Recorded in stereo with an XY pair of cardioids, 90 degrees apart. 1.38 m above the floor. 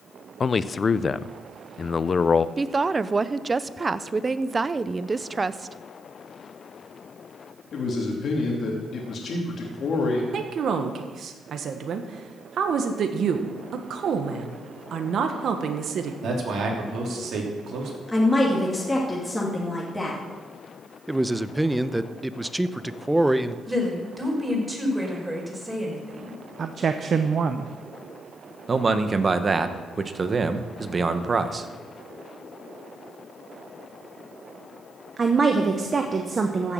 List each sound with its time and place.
0.4 s a man speaking: 40° left, 0.5 m
2.6 s a woman speaking: 30° right, 0.6 m
7.7 s a man speaking: 60° left, 3 m
10.3 s a woman speaking: 65° right, 1.2 m
16.2 s a man speaking: 70° right, 3 m
18.1 s a woman speaking: 10° left, 2.5 m
21.1 s a man speaking: 10° right, 0.7 m
23.7 s a woman speaking: 5° right, 5 m
26.6 s a man speaking: 50° right, 0.7 m
28.7 s a man speaking: 35° right, 1.1 m
35.2 s a woman speaking: 40° right, 1.1 m